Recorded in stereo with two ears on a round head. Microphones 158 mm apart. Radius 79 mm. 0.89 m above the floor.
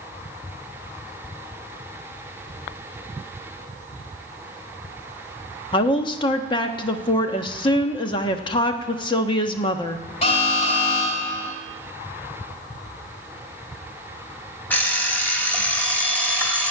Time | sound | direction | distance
5.7 | a woman speaking | 25° left (ahead or behind) | 1.0 m
10.2 | an alarm | 35° left (ahead or behind) | 4 m
14.7 | an alarm clock | 10° left (ahead or behind) | 2 m